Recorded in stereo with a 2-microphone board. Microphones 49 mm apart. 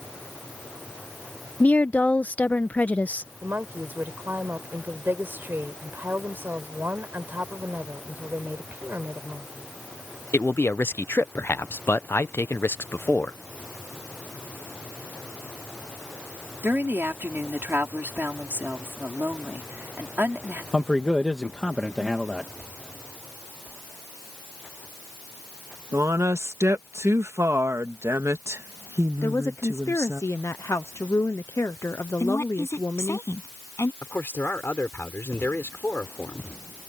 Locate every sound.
1.6 s a woman speaking: 30° left (ahead or behind)
3.4 s a woman speaking: 45° right (ahead or behind)
10.3 s a man speaking: 55° left (ahead or behind)
16.6 s a woman speaking: 50° right (ahead or behind)
20.7 s a man speaking: 10° right (ahead or behind)
25.9 s a woman speaking: 75° right (ahead or behind)
29.2 s a woman speaking: 80° left
32.2 s a woman speaking: 70° left (ahead or behind)
34.0 s a man speaking: 55° left (ahead or behind)